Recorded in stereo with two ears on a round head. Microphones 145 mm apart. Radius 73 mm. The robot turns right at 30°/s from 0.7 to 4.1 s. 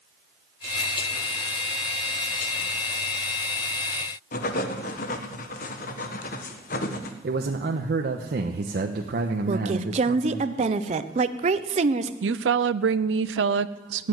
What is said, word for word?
It was an unheard of thing, he said, depriving a man. We'll give Jonesy a benefit, like great singers. You fella bring me fella small.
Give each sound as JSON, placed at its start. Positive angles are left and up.
{"t": 4.3, "sound": "writing", "side_deg": 55, "distance_m": 1.4}
{"t": 7.2, "sound": "a man speaking", "side_deg": -65, "distance_m": 1.0}
{"t": 9.5, "sound": "a woman speaking", "side_deg": -40, "distance_m": 0.8}
{"t": 12.2, "sound": "a woman speaking", "side_deg": -85, "distance_m": 0.7}